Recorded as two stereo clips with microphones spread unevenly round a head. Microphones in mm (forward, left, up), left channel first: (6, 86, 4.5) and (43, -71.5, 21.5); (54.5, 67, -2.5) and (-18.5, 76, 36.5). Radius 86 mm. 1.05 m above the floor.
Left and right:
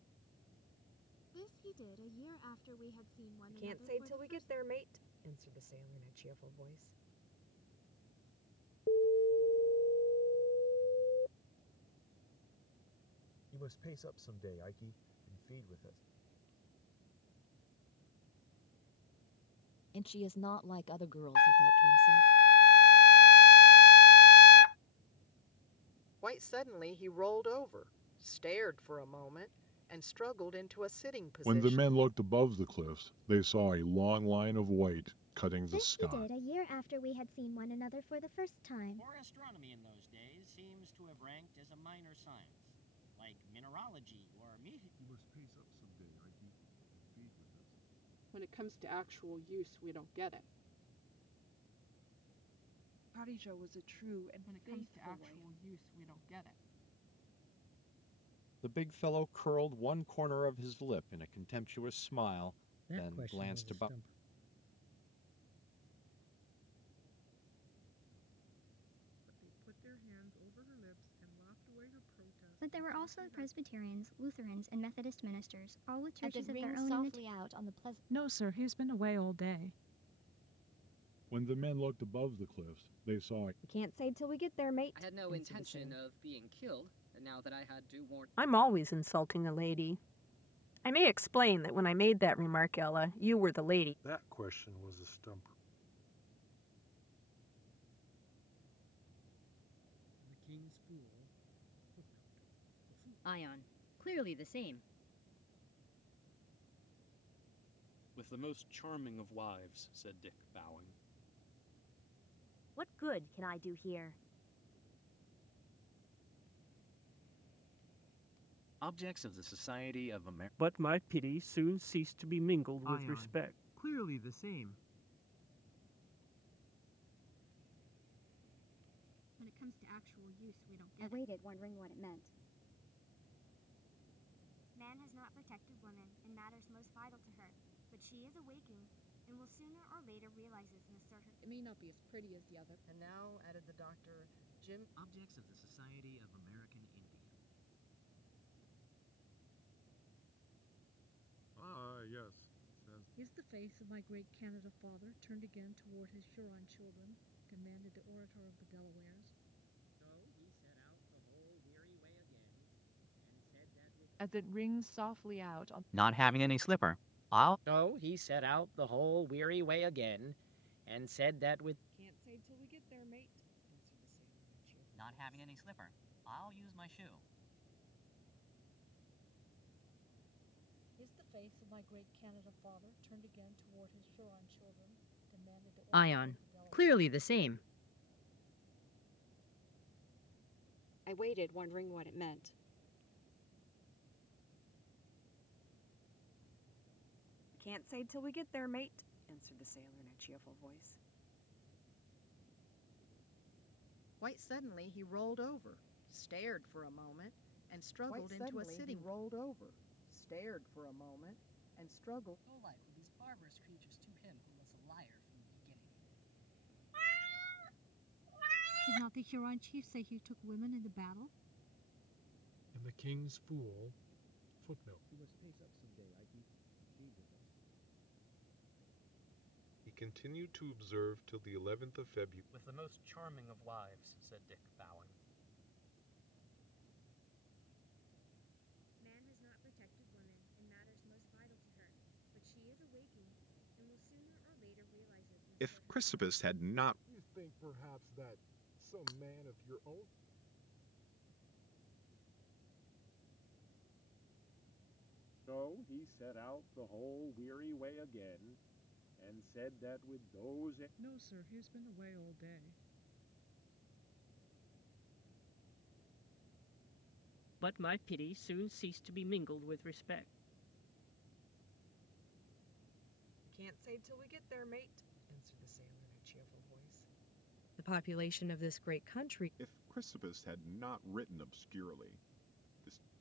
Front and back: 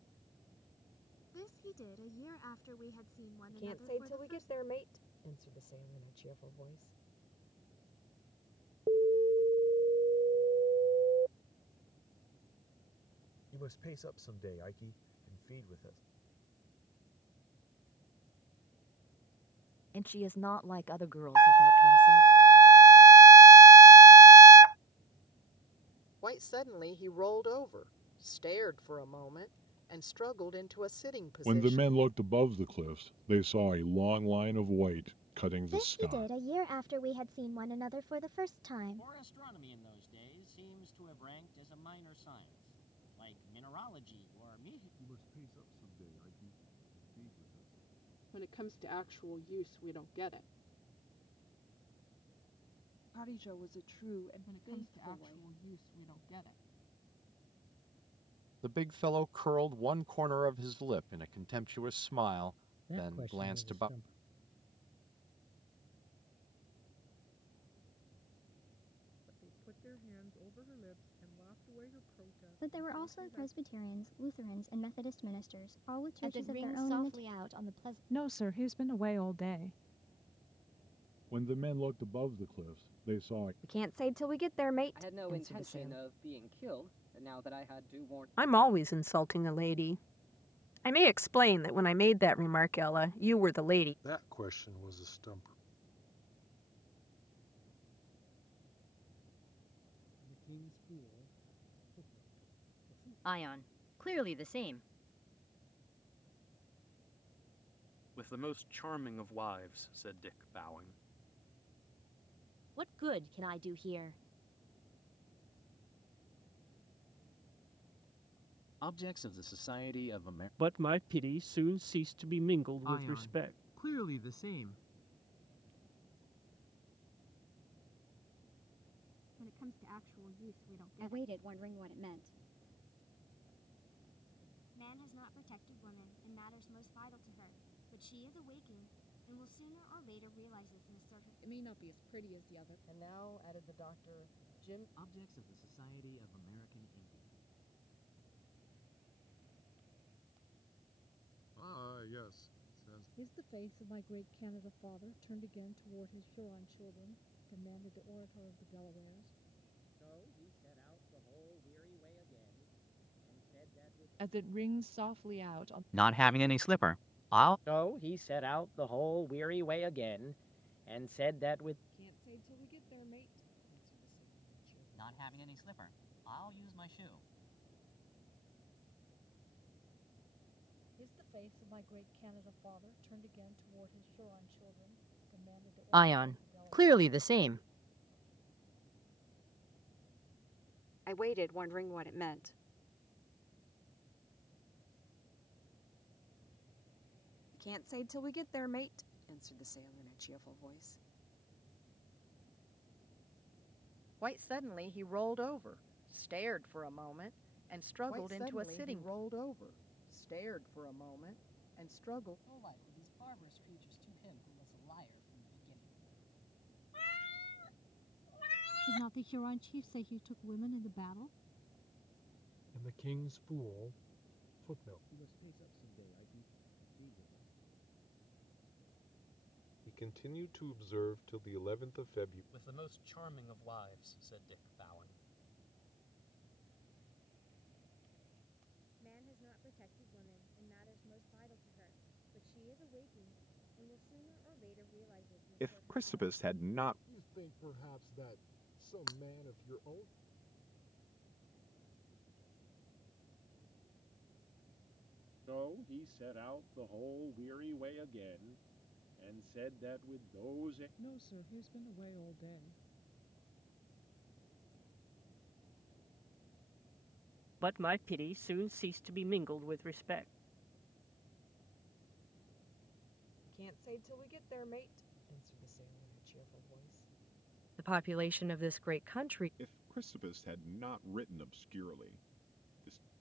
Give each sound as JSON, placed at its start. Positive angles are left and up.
{"t": 1.3, "sound": "a woman speaking", "azimuth_deg": 40}
{"t": 3.5, "sound": "a woman speaking", "azimuth_deg": -45}
{"t": 8.9, "sound": "an alarm", "azimuth_deg": 130}
{"t": 13.5, "sound": "a man speaking", "azimuth_deg": 35}
{"t": 19.9, "sound": "a woman speaking", "azimuth_deg": 50}
{"t": 21.4, "sound": "a trumpet", "azimuth_deg": 110}
{"t": 26.2, "sound": "a woman speaking", "azimuth_deg": 20}
{"t": 31.4, "sound": "a man speaking", "azimuth_deg": -145}
{"t": 35.7, "sound": "a woman speaking", "azimuth_deg": 125}
{"t": 39.0, "sound": "a man speaking", "azimuth_deg": -30}
{"t": 45.0, "sound": "a man speaking", "azimuth_deg": -100}
{"t": 48.3, "sound": "a woman speaking", "azimuth_deg": -20}
{"t": 53.1, "sound": "a woman speaking", "azimuth_deg": -40}
{"t": 54.5, "sound": "a woman speaking", "azimuth_deg": 10}
{"t": 58.6, "sound": "a man speaking", "azimuth_deg": 145}
{"t": 62.9, "sound": "a man speaking", "azimuth_deg": -135}
{"t": 69.3, "sound": "a woman speaking", "azimuth_deg": -95}
{"t": 72.6, "sound": "a woman speaking", "azimuth_deg": -50}
{"t": 76.2, "sound": "a woman speaking", "azimuth_deg": -135}
{"t": 78.1, "sound": "a woman speaking", "azimuth_deg": -80}
{"t": 81.3, "sound": "a man speaking", "azimuth_deg": -130}
{"t": 83.6, "sound": "a woman speaking", "azimuth_deg": 60}
{"t": 85.0, "sound": "a man speaking", "azimuth_deg": -105}
{"t": 88.4, "sound": "a woman speaking", "azimuth_deg": 30}
{"t": 94.0, "sound": "a man speaking", "azimuth_deg": 30}
{"t": 100.2, "sound": "a man speaking", "azimuth_deg": -75}
{"t": 103.2, "sound": "a man speaking", "azimuth_deg": 70}
{"t": 108.2, "sound": "a man speaking", "azimuth_deg": 55}
{"t": 112.8, "sound": "a woman speaking", "azimuth_deg": 170}
{"t": 118.8, "sound": "a man speaking", "azimuth_deg": 10}
{"t": 120.6, "sound": "a man speaking", "azimuth_deg": -150}
{"t": 122.8, "sound": "a man speaking", "azimuth_deg": 30}
{"t": 129.4, "sound": "a woman speaking", "azimuth_deg": -110}
{"t": 131.0, "sound": "a woman speaking", "azimuth_deg": 180}
{"t": 134.8, "sound": "a woman speaking", "azimuth_deg": 0}
{"t": 141.4, "sound": "a woman speaking", "azimuth_deg": -20}
{"t": 142.9, "sound": "a man speaking", "azimuth_deg": -60}
{"t": 145.0, "sound": "a man speaking", "azimuth_deg": -75}
{"t": 151.6, "sound": "a man speaking", "azimuth_deg": 25}
{"t": 153.2, "sound": "a woman speaking", "azimuth_deg": -65}
{"t": 160.0, "sound": "a man speaking", "azimuth_deg": -95}
{"t": 164.2, "sound": "a woman speaking", "azimuth_deg": -165}
{"t": 165.9, "sound": "a man speaking", "azimuth_deg": 25}
{"t": 167.7, "sound": "a man speaking", "azimuth_deg": -60}
{"t": 171.9, "sound": "a woman speaking", "azimuth_deg": -25}
{"t": 174.9, "sound": "a man speaking", "azimuth_deg": 15}
{"t": 181.0, "sound": "a woman speaking", "azimuth_deg": -140}
{"t": 185.9, "sound": "a man speaking", "azimuth_deg": 130}
{"t": 191.1, "sound": "a woman speaking", "azimuth_deg": 55}
{"t": 197.5, "sound": "a woman speaking", "azimuth_deg": 25}
{"t": 204.2, "sound": "a woman speaking", "azimuth_deg": 100}
{"t": 208.1, "sound": "a woman speaking", "azimuth_deg": 30}
{"t": 212.5, "sound": "a man speaking", "azimuth_deg": -45}
{"t": 216.9, "sound": "a cat meowing", "azimuth_deg": -40}
{"t": 218.9, "sound": "a woman speaking", "azimuth_deg": -45}
{"t": 222.7, "sound": "a man speaking", "azimuth_deg": -95}
{"t": 225.1, "sound": "a man speaking", "azimuth_deg": -20}
{"t": 229.9, "sound": "a man speaking", "azimuth_deg": -55}
{"t": 232.5, "sound": "a man speaking", "azimuth_deg": 0}
{"t": 239.0, "sound": "a woman speaking", "azimuth_deg": -105}
{"t": 245.6, "sound": "a man speaking", "azimuth_deg": -105}
{"t": 247.1, "sound": "a man speaking", "azimuth_deg": -5}
{"t": 249.1, "sound": "breaking glass", "azimuth_deg": 35}
{"t": 255.5, "sound": "a man speaking", "azimuth_deg": 180}
{"t": 261.0, "sound": "a woman speaking", "azimuth_deg": -50}
{"t": 267.6, "sound": "a man speaking", "azimuth_deg": 105}
{"t": 273.5, "sound": "a woman speaking", "azimuth_deg": -55}
{"t": 277.8, "sound": "a woman speaking", "azimuth_deg": 90}
{"t": 279.6, "sound": "a man speaking", "azimuth_deg": -150}